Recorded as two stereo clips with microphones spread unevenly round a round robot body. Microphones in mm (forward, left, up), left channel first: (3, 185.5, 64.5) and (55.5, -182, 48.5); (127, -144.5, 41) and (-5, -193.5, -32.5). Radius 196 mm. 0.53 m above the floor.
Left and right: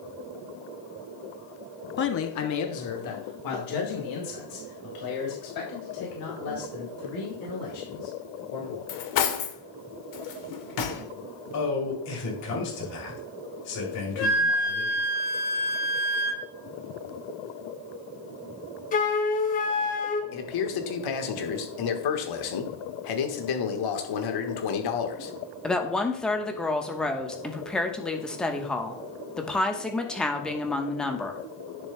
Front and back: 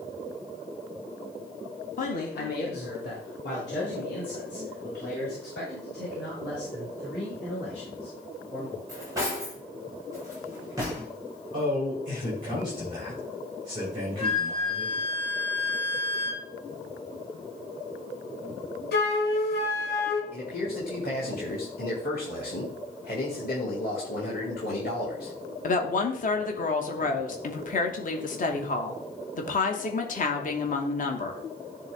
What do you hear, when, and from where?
2.0 s a man speaking: 65° left, 0.8 m; by 8.8 s 70° left, 5.5 m
8.9 s cutlery clinking: 135° left, 1.3 m
11.5 s a man speaking: 145° left, 3 m
14.2 s a flute: 145° left, 3.5 m
18.9 s a flute: 30° left, 1.1 m
20.3 s a man speaking: 85° left, 1.5 m
25.6 s a woman speaking: 5° left, 1.0 m